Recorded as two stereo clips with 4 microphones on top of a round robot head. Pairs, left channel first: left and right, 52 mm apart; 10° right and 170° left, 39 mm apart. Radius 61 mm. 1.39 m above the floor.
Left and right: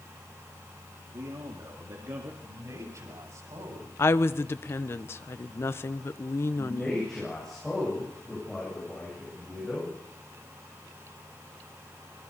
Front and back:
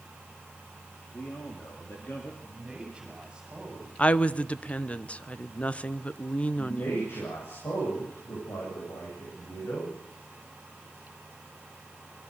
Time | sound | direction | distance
1.1 | a man speaking | 60° right | 4 m
2.4 | a man speaking | 115° right | 7.5 m
4.0 | a woman speaking | 50° left | 1.1 m
6.6 | a man speaking | 5° left | 9.5 m